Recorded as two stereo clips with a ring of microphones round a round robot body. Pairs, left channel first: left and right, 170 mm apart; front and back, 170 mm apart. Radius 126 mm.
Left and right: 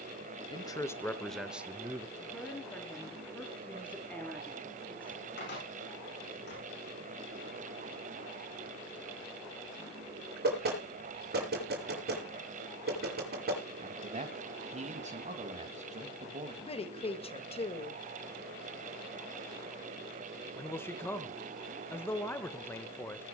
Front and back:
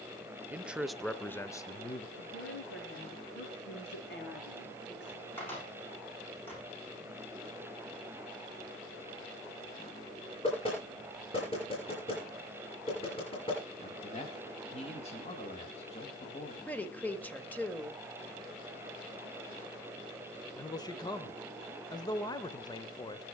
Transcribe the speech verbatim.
Interest represents the new... Pretty creature, too. When will she come? As though I were complaining for it.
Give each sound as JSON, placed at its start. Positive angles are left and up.
{"t": 0.5, "sound": "a man speaking", "azimuth_deg": 110, "distance_m": 0.9}
{"t": 2.2, "sound": "a woman speaking", "azimuth_deg": 10, "distance_m": 5.5}
{"t": 5.4, "sound": "a cupboard door", "azimuth_deg": 80, "distance_m": 9.0}
{"t": 10.4, "sound": "knocking", "azimuth_deg": -65, "distance_m": 5.5}
{"t": 13.8, "sound": "a man speaking", "azimuth_deg": -50, "distance_m": 2.0}
{"t": 16.7, "sound": "a woman speaking", "azimuth_deg": 75, "distance_m": 1.6}
{"t": 20.6, "sound": "a man speaking", "azimuth_deg": 30, "distance_m": 1.1}